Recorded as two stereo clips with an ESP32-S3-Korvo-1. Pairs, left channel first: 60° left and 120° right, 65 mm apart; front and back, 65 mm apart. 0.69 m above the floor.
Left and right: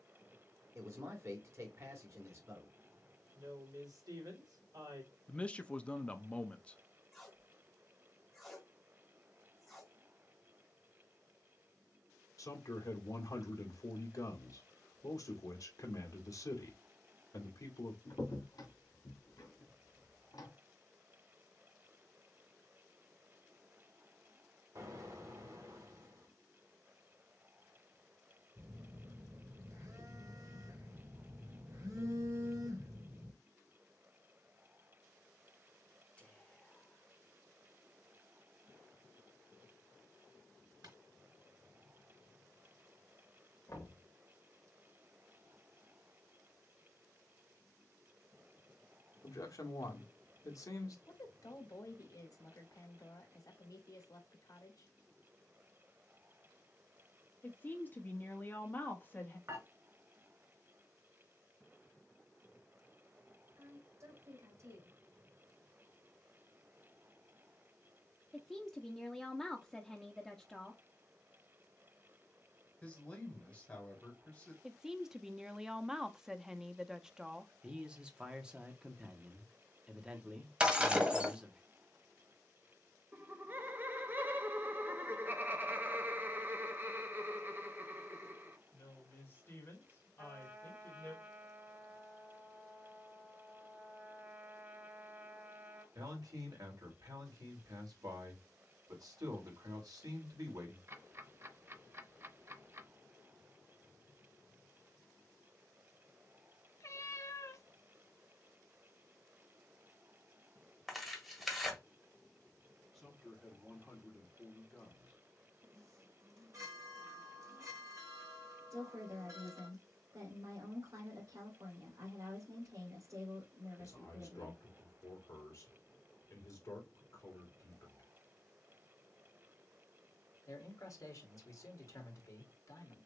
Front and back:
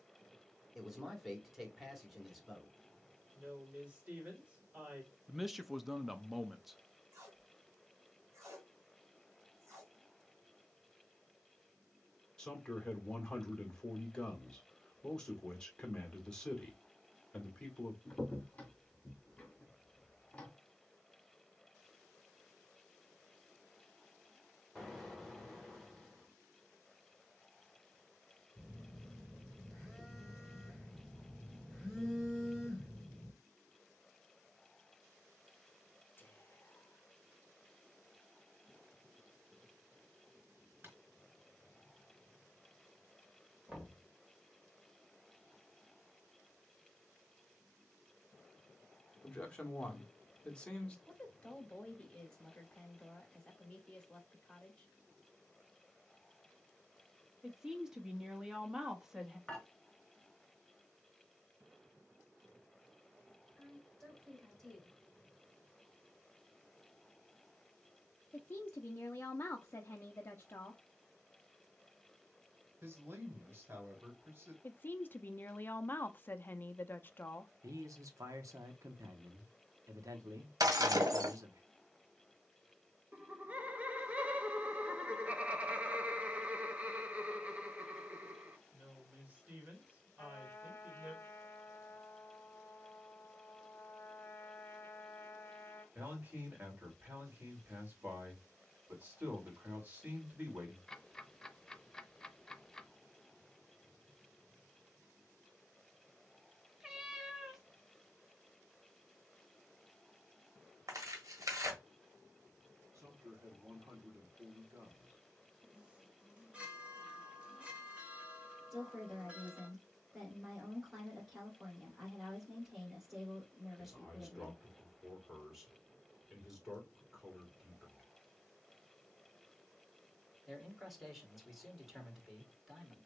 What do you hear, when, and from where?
0.8 s a man speaking: 90° right, 2 m
3.4 s a woman speaking: 110° right, 3 m
5.3 s a man speaking: 95° left, 0.5 m
7.1 s tape being pulled: 145° left, 1.9 m
12.4 s a man speaking: 80° left, 1.8 m
18.1 s a crack: 70° left, 2.5 m
24.8 s an explosion: 90° right, 2.0 m
28.6 s a phone buzzing: 95° right, 3 m
36.2 s whispering: 5° left, 1.0 m
40.8 s tapping: 120° right, 3.5 m
43.7 s knocking: 105° left, 2 m
49.2 s a man speaking: 75° left, 1.4 m
51.1 s a woman speaking: 75° left, 1.9 m
57.4 s a woman speaking: 105° left, 1.3 m
59.5 s dishes clattering: 75° right, 2.5 m
63.6 s a woman speaking: 90° right, 3 m
68.3 s a woman speaking: 25° right, 0.7 m
72.8 s a man speaking: 130° left, 2.5 m
74.6 s a woman speaking: 40° right, 0.6 m
77.6 s a man speaking: 165° left, 1.1 m
80.6 s breaking glass: 170° left, 1.2 m
83.1 s laughter: 130° right, 0.6 m
88.7 s a woman speaking: 115° left, 3.5 m
90.2 s a trumpet: 55° right, 1.2 m
96.0 s a man speaking: 120° right, 2.5 m
100.9 s ticking: 75° right, 0.6 m
106.8 s a cat meowing: 100° left, 1.1 m
110.9 s tearing paper: 150° left, 1.5 m
112.9 s a man speaking: 145° left, 1.4 m
115.6 s a chime: 110° right, 1.4 m
118.7 s a woman speaking: 95° right, 2.5 m
123.8 s a man speaking: 95° left, 2.5 m
130.5 s a man speaking: 95° left, 2.5 m